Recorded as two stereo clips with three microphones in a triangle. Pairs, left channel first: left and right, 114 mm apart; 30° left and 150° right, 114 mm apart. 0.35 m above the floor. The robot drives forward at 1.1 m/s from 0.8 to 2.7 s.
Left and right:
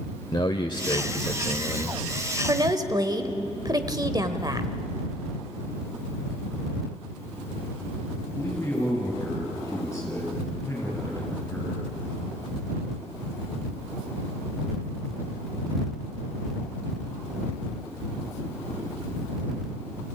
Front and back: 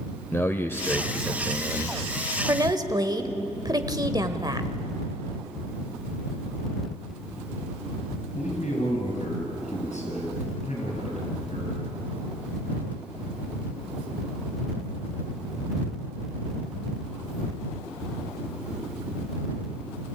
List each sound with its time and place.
0.3 s a man speaking: 90° left, 1.1 m; by 2.0 s 155° left, 1.7 m
2.5 s a woman speaking: 105° right, 1.3 m; by 4.7 s 120° right, 1.4 m
8.3 s a man speaking: 25° left, 8 m